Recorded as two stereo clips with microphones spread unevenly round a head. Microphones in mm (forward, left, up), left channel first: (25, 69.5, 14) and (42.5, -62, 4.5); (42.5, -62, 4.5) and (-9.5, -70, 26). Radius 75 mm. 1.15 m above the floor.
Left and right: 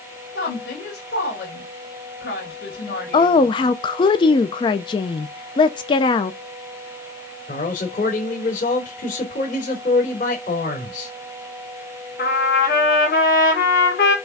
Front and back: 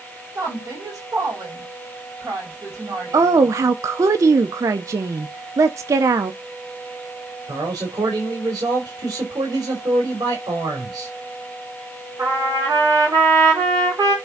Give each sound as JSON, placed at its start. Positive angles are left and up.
{"t": 0.3, "sound": "a woman speaking", "azimuth_deg": 120, "distance_m": 4.0}
{"t": 3.1, "sound": "a woman speaking", "azimuth_deg": 145, "distance_m": 0.8}
{"t": 7.5, "sound": "a man speaking", "azimuth_deg": 140, "distance_m": 3.0}
{"t": 12.2, "sound": "a trumpet", "azimuth_deg": 125, "distance_m": 4.5}